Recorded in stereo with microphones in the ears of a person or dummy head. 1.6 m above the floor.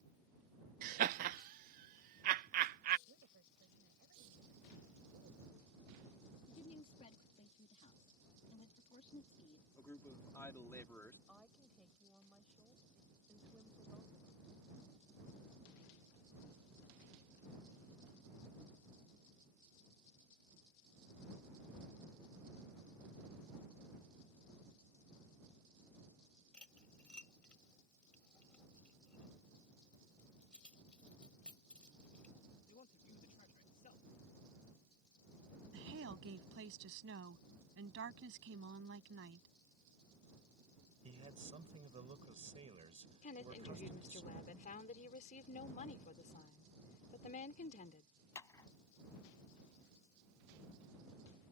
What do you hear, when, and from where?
0.8 s laughter: 45° right (ahead or behind)
3.1 s a woman speaking: 65° right (ahead or behind)
6.5 s a woman speaking: 35° left (ahead or behind)
9.8 s a man speaking: 10° left (ahead or behind)
11.3 s a woman speaking: centre (ahead or behind)
26.5 s cutlery clinking: 10° left (ahead or behind)
32.7 s a man speaking: 40° left (ahead or behind)
35.7 s a woman speaking: 70° right (ahead or behind)
41.0 s a man speaking: 40° right (ahead or behind)
43.2 s a woman speaking: 45° left (ahead or behind)
48.4 s a clap: 20° left (ahead or behind)